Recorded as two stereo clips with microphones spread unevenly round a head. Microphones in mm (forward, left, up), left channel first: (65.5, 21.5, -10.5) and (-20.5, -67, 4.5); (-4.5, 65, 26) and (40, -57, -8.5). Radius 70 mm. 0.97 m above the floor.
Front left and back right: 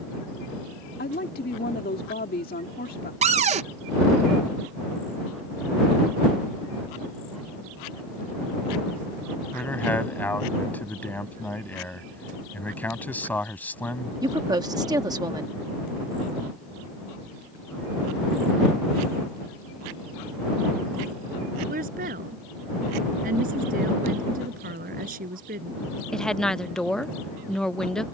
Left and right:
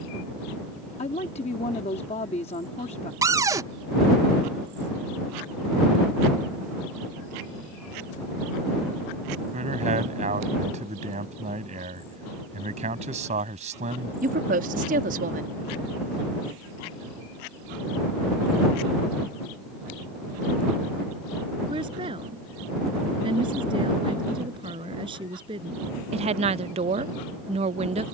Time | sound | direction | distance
1.0 | a woman speaking | 65° left | ?
3.2 | a cupboard door | 115° right | ?
9.5 | a man speaking | 30° right | ?
14.2 | a woman speaking | 75° right | ?
21.7 | a woman speaking | 130° right | ?
26.1 | a woman speaking | 35° right | ?